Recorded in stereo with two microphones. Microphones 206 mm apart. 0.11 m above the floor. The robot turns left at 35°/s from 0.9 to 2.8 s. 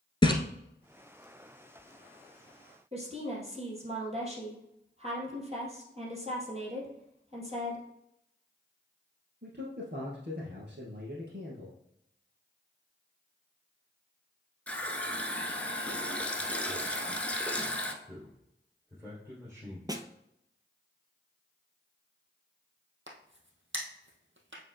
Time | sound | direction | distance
0.2 | a splash | 25° left (ahead or behind) | 1.0 m
2.9 | a woman speaking | 30° right (ahead or behind) | 3 m
9.4 | a man speaking | 55° right (ahead or behind) | 1.9 m
14.7 | a running tap | 5° left (ahead or behind) | 0.9 m
18.0 | a man speaking | 15° right (ahead or behind) | 3.5 m
19.9 | a snare drum | 20° right (ahead or behind) | 0.7 m
23.1 | a crack | 70° right (ahead or behind) | 1.6 m